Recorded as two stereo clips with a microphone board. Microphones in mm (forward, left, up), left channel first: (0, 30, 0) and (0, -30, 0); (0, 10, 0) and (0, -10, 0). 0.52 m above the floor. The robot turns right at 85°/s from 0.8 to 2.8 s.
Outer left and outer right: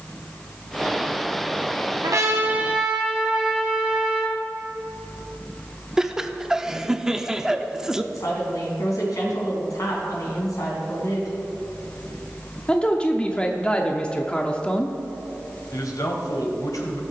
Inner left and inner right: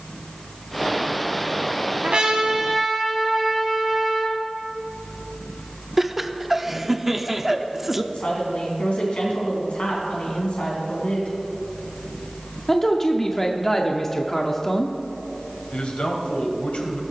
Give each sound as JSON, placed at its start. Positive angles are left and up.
{"t": 2.0, "sound": "a trumpet", "azimuth_deg": -75, "distance_m": 2.0}
{"t": 6.0, "sound": "laughter", "side_deg": -10, "distance_m": 0.6}
{"t": 8.1, "sound": "a woman speaking", "side_deg": 70, "distance_m": 4.0}
{"t": 12.7, "sound": "a man speaking", "side_deg": 20, "distance_m": 0.7}
{"t": 15.7, "sound": "a man speaking", "side_deg": 75, "distance_m": 2.0}